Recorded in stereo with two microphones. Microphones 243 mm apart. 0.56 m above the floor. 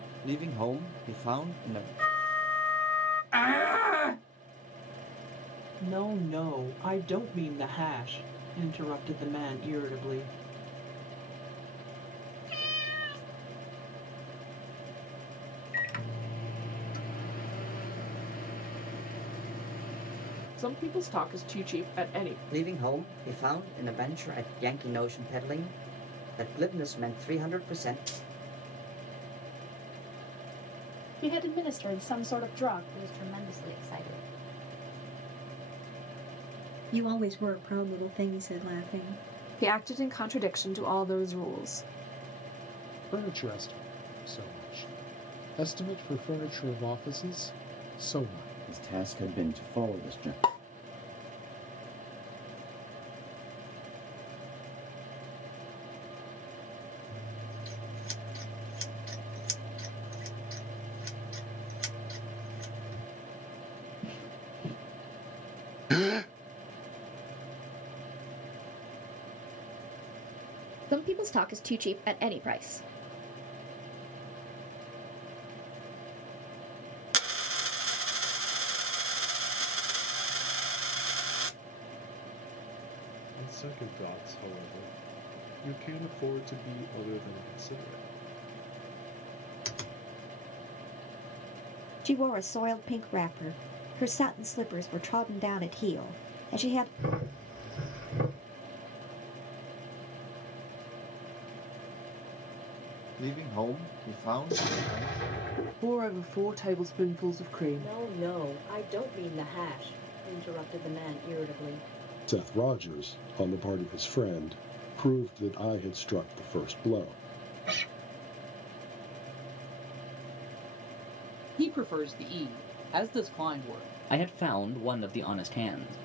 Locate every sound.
0.2 s a man speaking: 25° right (ahead or behind), 0.7 m
2.0 s a flute: 5° left (ahead or behind), 1.0 m
3.3 s a shout: 10° left (ahead or behind), 1.5 m
5.8 s a woman speaking: 25° right (ahead or behind), 1.8 m
12.5 s a cat meowing: 80° right, 1.6 m
15.7 s a microwave: 40° left (ahead or behind), 0.6 m
20.6 s a woman speaking: 5° left (ahead or behind), 1.2 m
22.5 s a man speaking: 45° right (ahead or behind), 1.3 m
28.1 s a dropped coin: 20° right (ahead or behind), 1.5 m
31.2 s a woman speaking: 20° left (ahead or behind), 1.5 m
32.9 s a woman speaking: 10° right (ahead or behind), 2 m
36.9 s a woman speaking: 50° right (ahead or behind), 1.0 m
39.6 s a woman speaking: 15° left (ahead or behind), 0.7 m
43.1 s a man speaking: 20° left (ahead or behind), 0.6 m
48.7 s a man speaking: 25° right (ahead or behind), 0.7 m
50.4 s a pop: 20° left (ahead or behind), 1.2 m
57.1 s scissors: 65° right (ahead or behind), 1.2 m
64.0 s footsteps: 5° right (ahead or behind), 1.2 m
65.9 s a gasp: centre (ahead or behind), 0.5 m
70.9 s a woman speaking: 35° right (ahead or behind), 0.7 m
77.1 s a dropped coin: 70° right (ahead or behind), 0.7 m
83.4 s a man speaking: 45° left (ahead or behind), 0.9 m
89.7 s a finger snap: 60° left (ahead or behind), 2.0 m
92.0 s a woman speaking: 30° left (ahead or behind), 0.7 m
97.0 s a crack: 60° right (ahead or behind), 1.6 m
103.2 s a man speaking: 20° left (ahead or behind), 1.1 m
104.5 s an explosion: 50° left (ahead or behind), 1.4 m
105.8 s a woman speaking: 10° right (ahead or behind), 0.6 m
107.8 s a woman speaking: 15° right (ahead or behind), 1.9 m
112.3 s a man speaking: 25° left (ahead or behind), 0.7 m
117.7 s a guitar: 50° right (ahead or behind), 0.5 m
121.6 s a woman speaking: 20° right (ahead or behind), 0.7 m
124.1 s a man speaking: 30° left (ahead or behind), 0.9 m